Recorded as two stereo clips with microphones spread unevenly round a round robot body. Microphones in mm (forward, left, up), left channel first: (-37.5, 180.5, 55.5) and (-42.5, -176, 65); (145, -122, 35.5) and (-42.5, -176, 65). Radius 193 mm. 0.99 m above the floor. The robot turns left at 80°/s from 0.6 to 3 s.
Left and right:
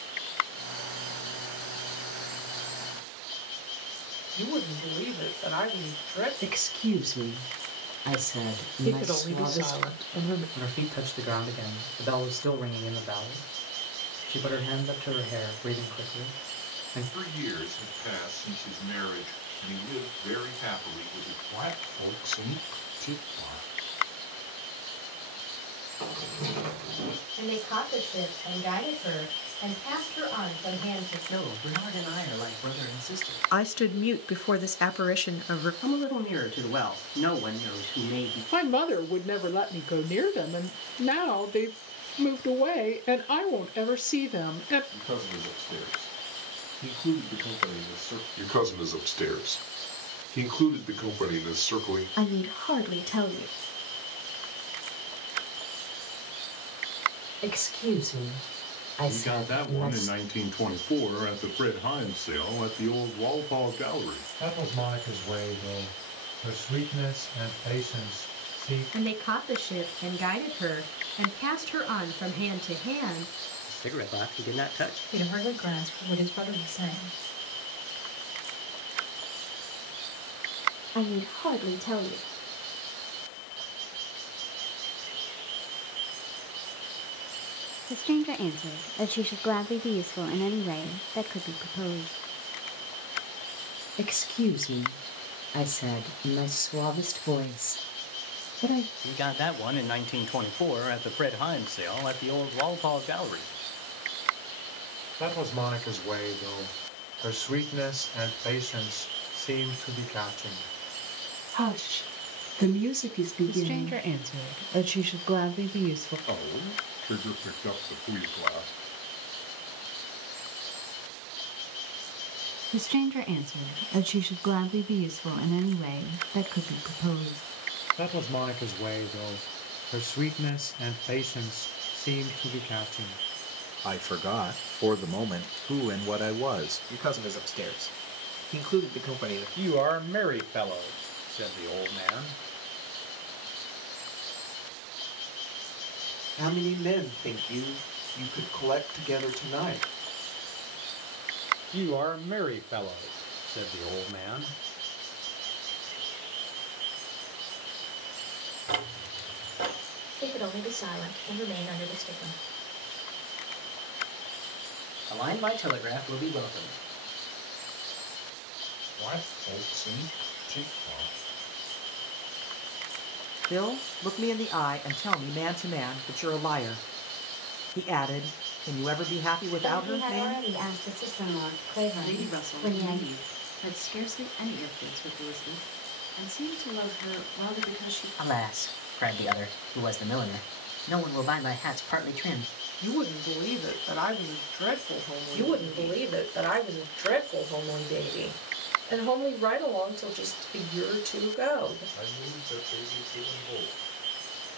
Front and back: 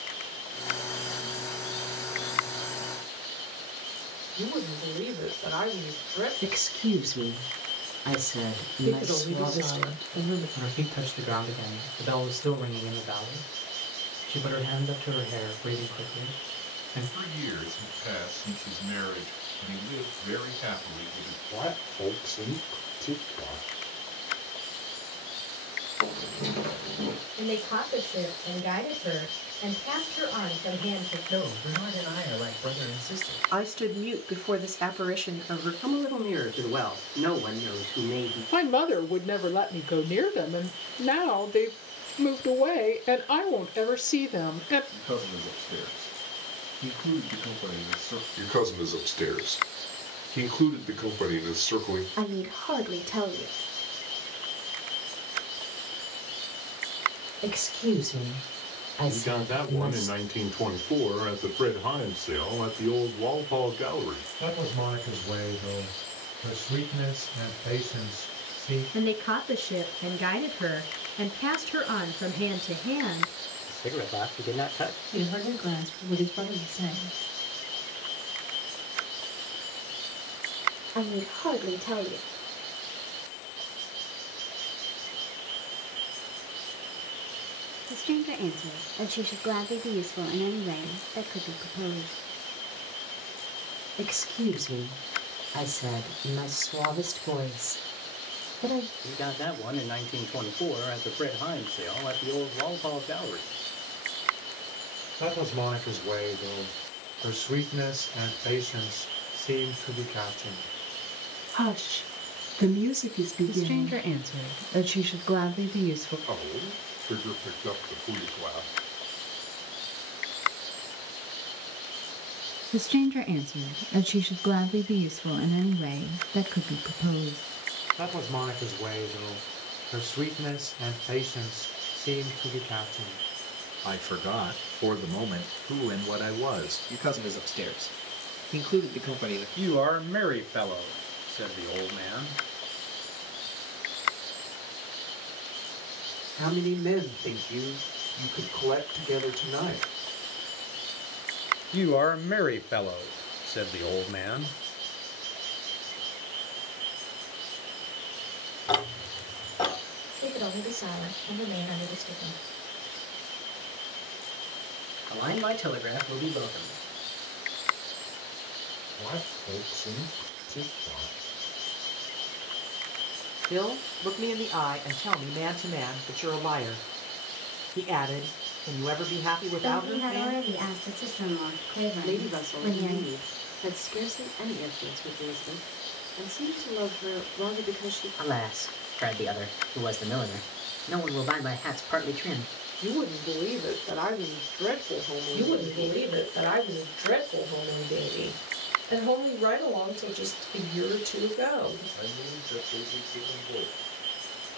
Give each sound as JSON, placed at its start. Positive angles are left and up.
{"t": 4.4, "sound": "a woman speaking", "azimuth_deg": 155, "distance_m": 1.9}
{"t": 6.4, "sound": "a woman speaking", "azimuth_deg": -160, "distance_m": 2.5}
{"t": 8.8, "sound": "a woman speaking", "azimuth_deg": 180, "distance_m": 1.3}
{"t": 10.6, "sound": "a man speaking", "azimuth_deg": -175, "distance_m": 1.5}
{"t": 17.1, "sound": "a man speaking", "azimuth_deg": 170, "distance_m": 3.0}
{"t": 21.5, "sound": "a man speaking", "azimuth_deg": 80, "distance_m": 1.5}
{"t": 26.0, "sound": "footsteps", "azimuth_deg": -170, "distance_m": 4.0}
{"t": 27.4, "sound": "a woman speaking", "azimuth_deg": 175, "distance_m": 3.0}
{"t": 31.3, "sound": "a man speaking", "azimuth_deg": 170, "distance_m": 2.5}
{"t": 33.5, "sound": "a woman speaking", "azimuth_deg": 130, "distance_m": 0.6}
{"t": 35.8, "sound": "a woman speaking", "azimuth_deg": 140, "distance_m": 1.2}
{"t": 38.5, "sound": "a woman speaking", "azimuth_deg": 30, "distance_m": 0.6}
{"t": 44.9, "sound": "a man speaking", "azimuth_deg": -165, "distance_m": 1.6}
{"t": 48.4, "sound": "a man speaking", "azimuth_deg": -160, "distance_m": 2.0}
{"t": 52.2, "sound": "a woman speaking", "azimuth_deg": 140, "distance_m": 1.1}
{"t": 57.4, "sound": "a woman speaking", "azimuth_deg": 175, "distance_m": 2.5}
{"t": 59.1, "sound": "a man speaking", "azimuth_deg": 150, "distance_m": 1.4}
{"t": 64.4, "sound": "a man speaking", "azimuth_deg": -175, "distance_m": 4.5}
{"t": 68.9, "sound": "a woman speaking", "azimuth_deg": -150, "distance_m": 1.8}
{"t": 73.7, "sound": "a man speaking", "azimuth_deg": 65, "distance_m": 0.7}
{"t": 75.1, "sound": "a woman speaking", "azimuth_deg": 95, "distance_m": 1.2}
{"t": 81.0, "sound": "a woman speaking", "azimuth_deg": 170, "distance_m": 1.1}
{"t": 87.9, "sound": "a woman speaking", "azimuth_deg": 170, "distance_m": 0.6}
{"t": 94.0, "sound": "a woman speaking", "azimuth_deg": 155, "distance_m": 1.0}
{"t": 99.0, "sound": "a man speaking", "azimuth_deg": 80, "distance_m": 0.6}
{"t": 105.2, "sound": "a man speaking", "azimuth_deg": 180, "distance_m": 1.8}
{"t": 111.5, "sound": "a woman speaking", "azimuth_deg": -155, "distance_m": 2.0}
{"t": 113.5, "sound": "a woman speaking", "azimuth_deg": -155, "distance_m": 1.0}
{"t": 116.3, "sound": "a man speaking", "azimuth_deg": 145, "distance_m": 1.0}
{"t": 122.7, "sound": "a woman speaking", "azimuth_deg": -125, "distance_m": 0.9}
{"t": 128.0, "sound": "a man speaking", "azimuth_deg": 130, "distance_m": 0.7}
{"t": 133.8, "sound": "a man speaking", "azimuth_deg": -175, "distance_m": 0.7}
{"t": 136.9, "sound": "a man speaking", "azimuth_deg": -135, "distance_m": 1.2}
{"t": 139.6, "sound": "a man speaking", "azimuth_deg": -160, "distance_m": 1.1}
{"t": 146.4, "sound": "a woman speaking", "azimuth_deg": 160, "distance_m": 1.8}
{"t": 151.7, "sound": "a man speaking", "azimuth_deg": -15, "distance_m": 0.6}
{"t": 158.7, "sound": "ticking", "azimuth_deg": -45, "distance_m": 0.8}
{"t": 160.2, "sound": "a woman speaking", "azimuth_deg": 180, "distance_m": 3.0}
{"t": 165.1, "sound": "a man speaking", "azimuth_deg": -170, "distance_m": 2.5}
{"t": 169.0, "sound": "a man speaking", "azimuth_deg": 90, "distance_m": 1.4}
{"t": 173.5, "sound": "a man speaking", "azimuth_deg": 155, "distance_m": 0.7}
{"t": 179.6, "sound": "a woman speaking", "azimuth_deg": -170, "distance_m": 3.5}
{"t": 182.0, "sound": "a woman speaking", "azimuth_deg": 150, "distance_m": 1.4}
{"t": 188.2, "sound": "a man speaking", "azimuth_deg": 105, "distance_m": 1.1}
{"t": 192.8, "sound": "a woman speaking", "azimuth_deg": 135, "distance_m": 1.2}
{"t": 195.3, "sound": "a woman speaking", "azimuth_deg": -160, "distance_m": 4.0}
{"t": 201.9, "sound": "a man speaking", "azimuth_deg": -170, "distance_m": 4.5}